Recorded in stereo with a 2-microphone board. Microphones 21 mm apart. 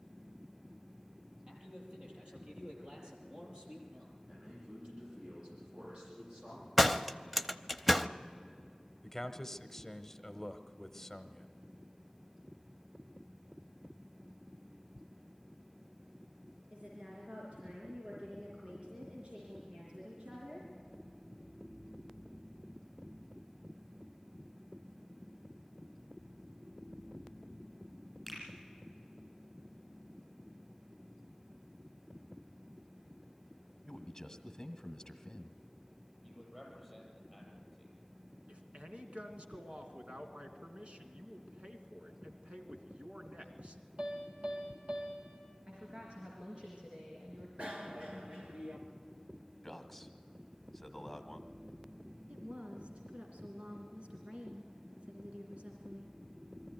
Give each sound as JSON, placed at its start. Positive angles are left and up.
{"t": 1.5, "sound": "a man speaking", "side_deg": -50, "distance_m": 7.0}
{"t": 4.3, "sound": "a man speaking", "side_deg": -45, "distance_m": 9.5}
{"t": 6.8, "sound": "a door slam", "side_deg": -5, "distance_m": 0.6}
{"t": 9.0, "sound": "a man speaking", "side_deg": 20, "distance_m": 1.0}
{"t": 16.7, "sound": "a woman speaking", "side_deg": -70, "distance_m": 4.5}
{"t": 21.3, "sound": "an explosion", "side_deg": -60, "distance_m": 6.0}
{"t": 28.3, "sound": "a finger snap", "side_deg": -5, "distance_m": 9.0}
{"t": 33.9, "sound": "a man speaking", "side_deg": 20, "distance_m": 1.5}
{"t": 36.2, "sound": "a man speaking", "side_deg": -15, "distance_m": 8.5}
{"t": 38.5, "sound": "a man speaking", "side_deg": -65, "distance_m": 2.5}
{"t": 44.0, "sound": "a piano", "side_deg": -70, "distance_m": 3.5}
{"t": 45.7, "sound": "a woman speaking", "side_deg": -55, "distance_m": 4.0}
{"t": 47.6, "sound": "a bicycle bell", "side_deg": -60, "distance_m": 3.0}
{"t": 49.6, "sound": "a man speaking", "side_deg": 10, "distance_m": 2.0}
{"t": 52.3, "sound": "a woman speaking", "side_deg": -65, "distance_m": 3.0}